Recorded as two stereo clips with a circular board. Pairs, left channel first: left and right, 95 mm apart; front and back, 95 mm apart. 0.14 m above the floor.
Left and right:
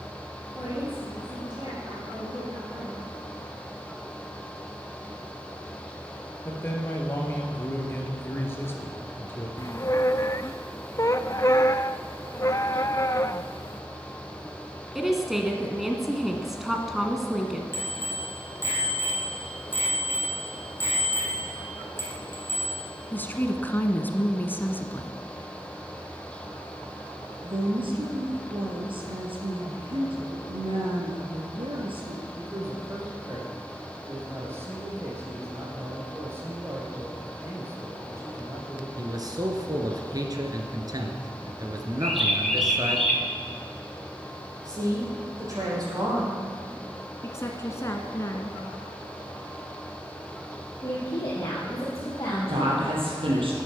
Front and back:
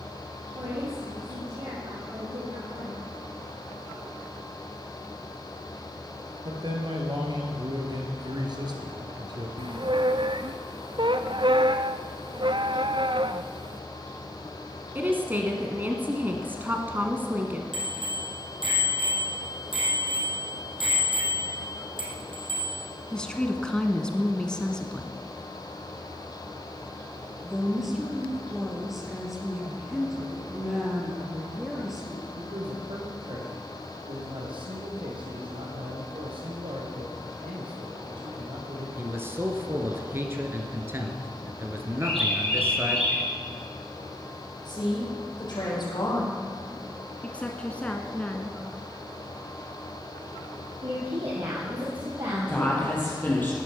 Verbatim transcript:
我也喜欢听这样的对他们。But then my longing grew again irresistible until It is stated that Nancy Hanks taught Thomas Lincoln This trait of kindness moved me sensibly. Though Mister was, as he had hinted, man of a very sweet, he was a perfect prayer. There was not a single day he was not running for a single article of any sort which he did not believe. He was so full of hatred and contempt that there was nothing on this side. See, the trail is gone. Except yourself, none. We're here now because it's found. God has finished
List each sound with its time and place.
0.5 s a woman speaking: 170° right, 5.5 m
6.5 s a man speaking: 155° left, 3 m
9.6 s a squeak: 150° left, 0.8 m
14.9 s a woman speaking: 170° right, 1.5 m
17.7 s a bicycle bell: 155° left, 4 m
23.1 s a woman speaking: 70° left, 1.3 m
27.4 s a woman speaking: 90° right, 3.5 m
32.4 s a man speaking: 155° right, 4.5 m
39.0 s a man speaking: 120° right, 2.5 m
42.0 s a bird: straight ahead, 6 m
44.6 s a woman speaking: 40° right, 6 m
47.2 s a woman speaking: 65° left, 1.3 m
50.8 s a woman speaking: 140° left, 4.5 m
52.5 s a woman speaking: 70° right, 5 m